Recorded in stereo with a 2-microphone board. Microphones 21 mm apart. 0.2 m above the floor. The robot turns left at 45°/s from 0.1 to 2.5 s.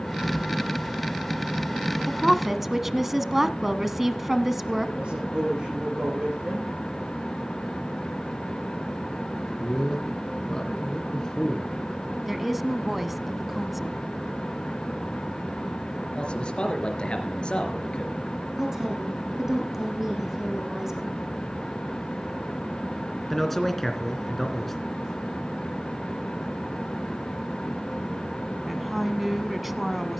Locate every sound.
2.1 s a woman speaking: 10° left (ahead or behind), 1.3 m; by 4.9 s 5° right (ahead or behind), 1.3 m
5.0 s a woman speaking: 55° right (ahead or behind), 8 m
9.6 s a man speaking: 25° left (ahead or behind), 3 m
12.3 s a woman speaking: 5° right (ahead or behind), 1.2 m
16.1 s a man speaking: 55° left (ahead or behind), 4 m
18.6 s a woman speaking: 25° right (ahead or behind), 9 m
23.3 s a man speaking: 10° left (ahead or behind), 3 m
28.7 s a woman speaking: 5° right (ahead or behind), 1.6 m